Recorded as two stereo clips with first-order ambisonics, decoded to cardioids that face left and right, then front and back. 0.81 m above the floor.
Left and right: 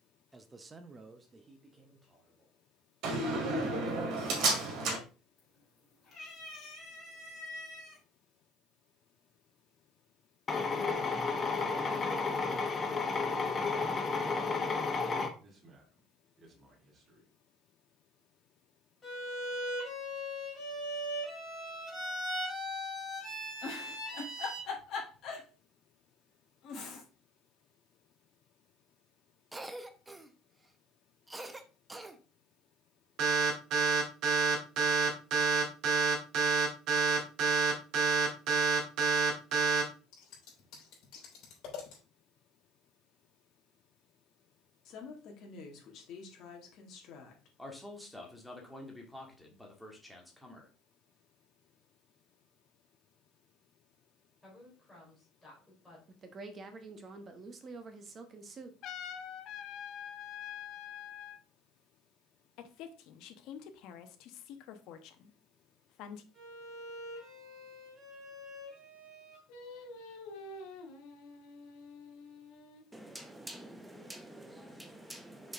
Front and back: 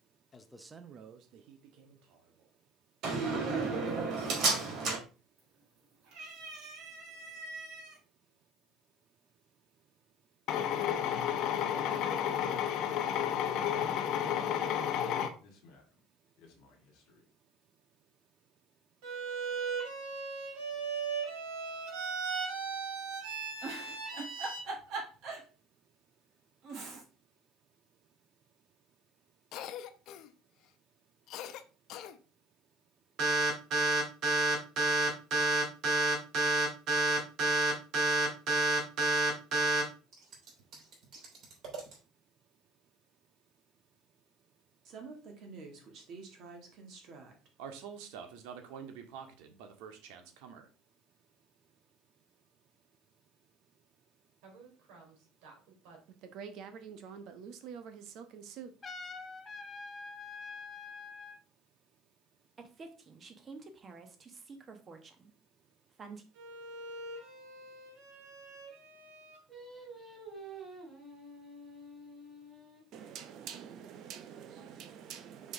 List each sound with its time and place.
0.3 s a man speaking: 25° right, 0.5 m; by 2.5 s 165° right, 1.6 m
3.0 s a door slam: 130° right, 2.5 m
5.4 s a cat meowing: 150° left, 4 m
10.5 s a drill: 20° left, 0.9 m
15.4 s a man speaking: 25° right, 2 m
19.0 s a violin: 165° left, 4.5 m
23.6 s a giggle: 140° left, 3 m
29.5 s a cough: 15° right, 0.7 m
33.2 s an alarm: 130° right, 2.5 m
40.1 s scissors: 130° left, 3.5 m
44.9 s a woman speaking: 135° left, 2 m
47.6 s a man speaking: straight behind, 1.5 m
54.4 s a woman speaking: 175° left, 4 m
56.1 s a woman speaking: 150° right, 1.0 m
58.8 s a trumpet: 65° left, 0.8 m
62.6 s a woman speaking: 115° left, 1.0 m
66.3 s a violin: 155° right, 3 m
69.5 s singing: 105° left, 2.5 m
72.9 s knocking: 170° right, 0.7 m